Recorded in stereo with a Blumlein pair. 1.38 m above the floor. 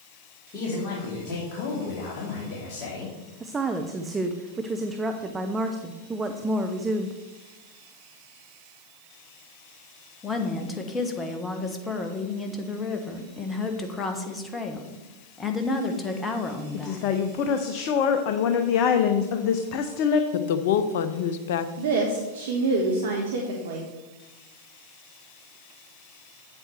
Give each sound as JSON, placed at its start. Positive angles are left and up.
{"t": 0.5, "sound": "a man speaking", "azimuth_deg": 30, "distance_m": 3.0}
{"t": 3.4, "sound": "a woman speaking", "azimuth_deg": -15, "distance_m": 0.7}
{"t": 10.2, "sound": "a woman speaking", "azimuth_deg": 15, "distance_m": 1.4}
{"t": 16.7, "sound": "a woman speaking", "azimuth_deg": 40, "distance_m": 0.7}
{"t": 20.3, "sound": "a woman speaking", "azimuth_deg": 55, "distance_m": 0.7}
{"t": 21.8, "sound": "a woman speaking", "azimuth_deg": -60, "distance_m": 1.3}